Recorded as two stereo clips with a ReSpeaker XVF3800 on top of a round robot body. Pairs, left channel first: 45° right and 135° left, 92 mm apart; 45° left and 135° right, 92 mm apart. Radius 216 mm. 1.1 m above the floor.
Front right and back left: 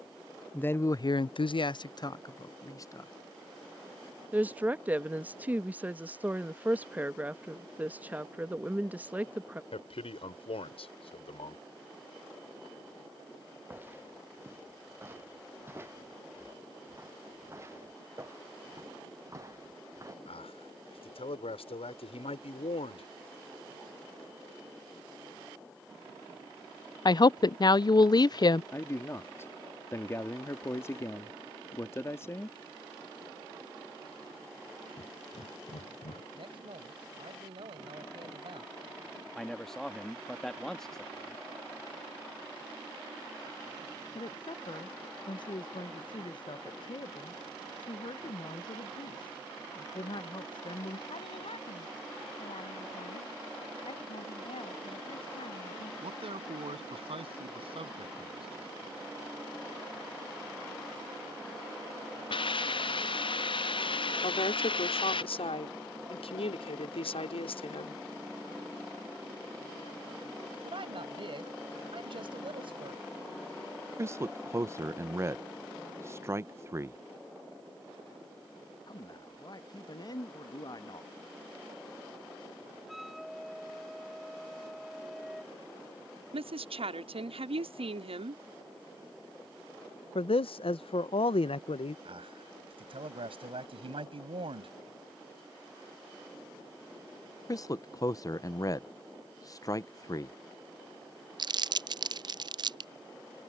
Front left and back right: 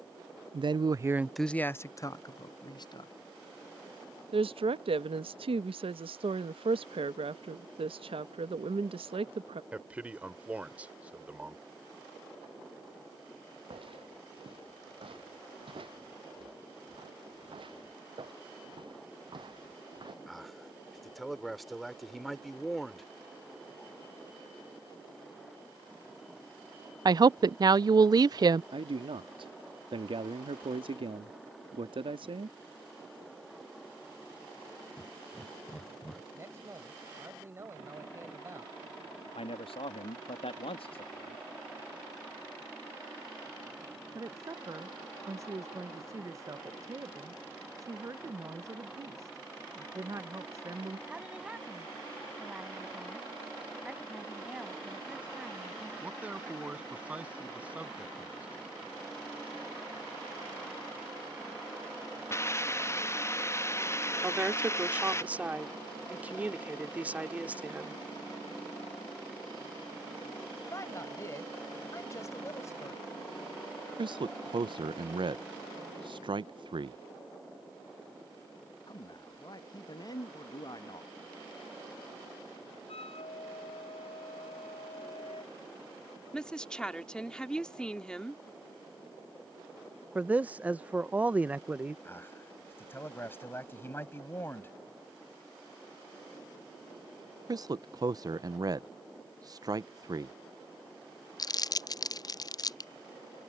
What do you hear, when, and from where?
0.5 s a man speaking: 115° right; by 3.1 s 10° left
4.3 s a woman speaking: 150° right
9.7 s a man speaking: 60° right
13.7 s footsteps: 155° right; by 20.2 s 170° right
20.3 s a man speaking: 45° right
27.1 s a woman speaking: 90° right
28.7 s a man speaking: 110° right
35.0 s laughter: 40° right
36.4 s a man speaking: 165° left
39.4 s a man speaking: 40° left
44.1 s a woman speaking: 80° right
51.1 s a woman speaking: 55° right
56.0 s a man speaking: 150° left
62.3 s a hiss: 15° right
64.2 s a woman speaking: 60° right
70.6 s a woman speaking: 105° left
74.0 s a man speaking: 165° right
78.9 s a man speaking: straight ahead
82.9 s a flute: 45° left
86.3 s a woman speaking: 125° left
90.2 s a man speaking: 60° right
92.0 s a man speaking: 110° left
97.5 s a man speaking: 95° right
101.4 s crumpling: 95° left